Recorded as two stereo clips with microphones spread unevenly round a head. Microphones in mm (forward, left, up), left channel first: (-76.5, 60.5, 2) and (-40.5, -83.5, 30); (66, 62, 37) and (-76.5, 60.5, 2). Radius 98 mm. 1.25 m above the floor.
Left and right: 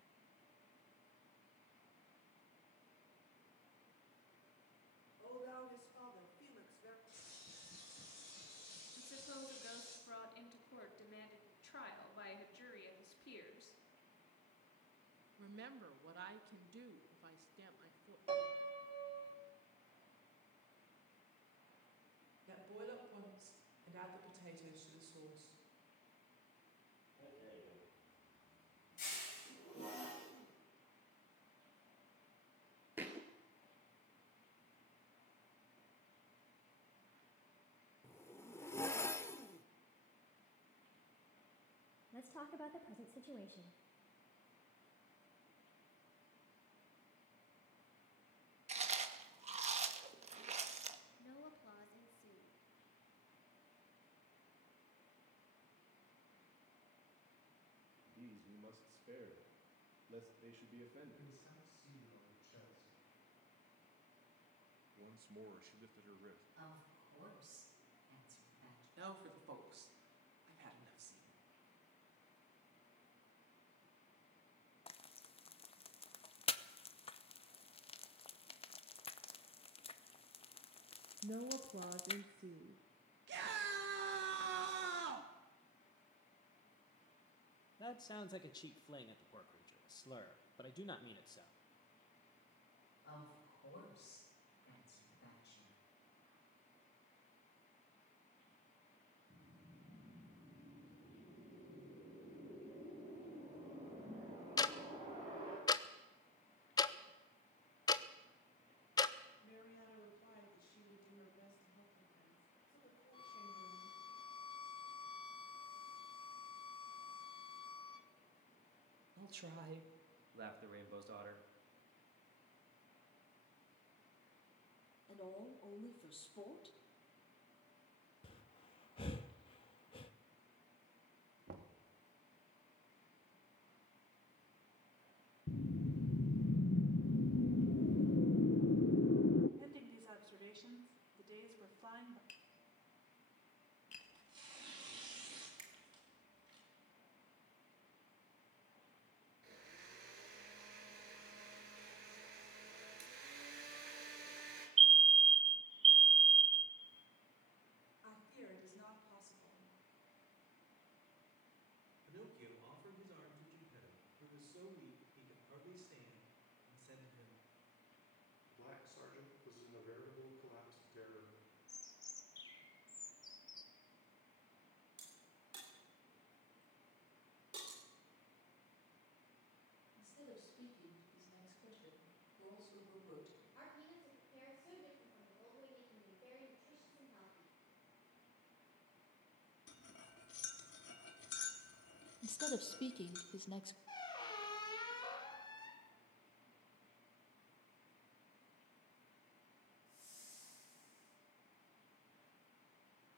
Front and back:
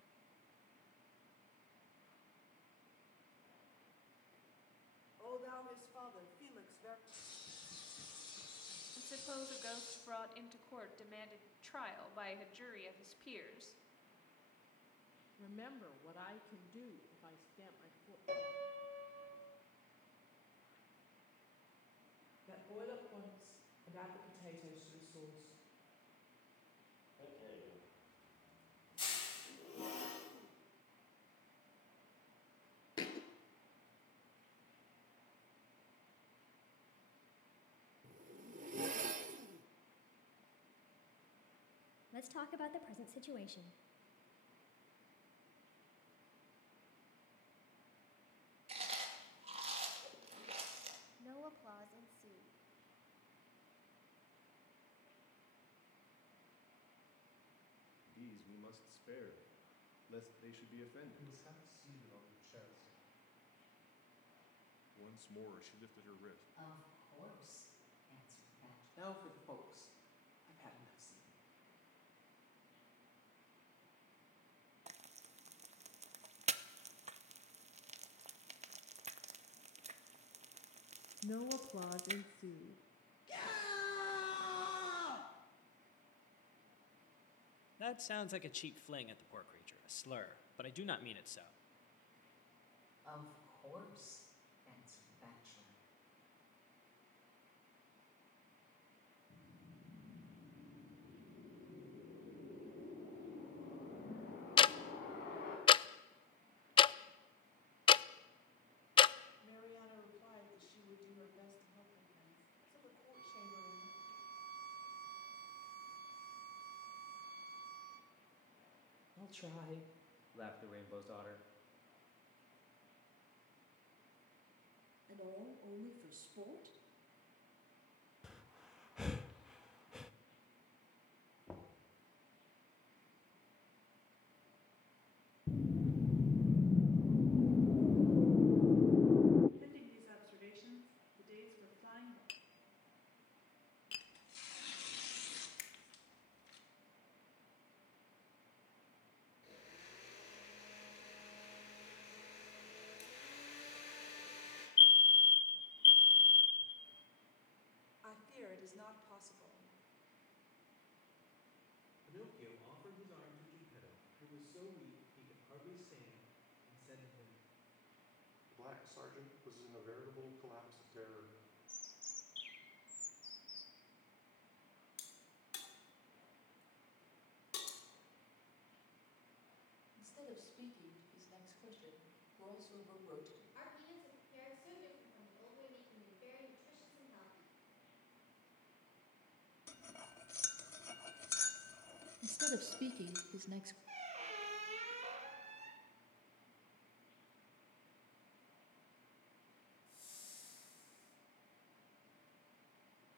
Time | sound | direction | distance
5.2 | a woman speaking | 85° left | 5.5 m
7.1 | a bird | 55° left | 9.5 m
9.0 | a woman speaking | 85° left | 2.5 m
15.4 | a woman speaking | 75° right | 1.4 m
18.3 | a piano | 125° right | 4 m
22.5 | a woman speaking | 80° right | 5 m
27.2 | a rattle | 55° left | 6.5 m
29.4 | a zipper | 40° left | 8.5 m
33.0 | a thud | 15° right | 1.5 m
38.0 | a zipper | straight behind | 1.0 m
42.1 | a woman speaking | 25° left | 1.1 m
48.7 | chewing | 120° right | 1.7 m
51.2 | a woman speaking | 110° left | 2 m
58.1 | a man speaking | 20° right | 2.5 m
61.1 | a man speaking | 95° left | 5.5 m
65.0 | a man speaking | 30° right | 1.4 m
66.5 | a woman speaking | 55° right | 9 m
69.0 | a woman speaking | 75° right | 3 m
74.9 | frying | 150° left | 0.8 m
81.2 | a woman speaking | 25° right | 0.9 m
83.3 | a scream | 70° right | 1.3 m
87.8 | a man speaking | 35° left | 0.8 m
93.0 | a woman speaking | 90° left | 6 m
99.3 | a whoosh | 10° right | 5 m
104.6 | ticking | 60° left | 0.5 m
109.4 | a woman speaking | 55° left | 5.5 m
113.1 | a violin | 160° left | 1.3 m
119.2 | a man speaking | 90° right | 2 m
125.1 | a woman speaking | 160° left | 2.5 m
128.2 | breathing | 70° left | 0.6 m
131.5 | knocking | 80° right | 1.4 m
135.5 | a whoosh | 80° left | 0.5 m
139.6 | a woman speaking | 135° right | 4.5 m
142.3 | tapping | 50° left | 1.0 m
144.0 | tearing paper | 5° right | 2.5 m
145.6 | a finger snap | 10° right | 1.3 m
149.4 | a blender | 55° right | 3.5 m
154.8 | a fire alarm | 55° right | 0.9 m
158.0 | a woman speaking | 90° left | 5.5 m
162.1 | a man speaking | 85° right | 5.5 m
168.5 | a man speaking | 105° left | 4.5 m
171.7 | a bird | 40° left | 1.2 m
175.0 | a crack | 10° right | 3.5 m
180.0 | a woman speaking | 65° left | 8 m
183.6 | a woman speaking | 30° left | 5.5 m
189.7 | cutlery clinking | 70° left | 1.5 m
192.2 | a woman speaking | 160° left | 1.3 m
193.9 | a squeak | 160° left | 0.9 m
199.9 | a whoosh | 50° left | 9 m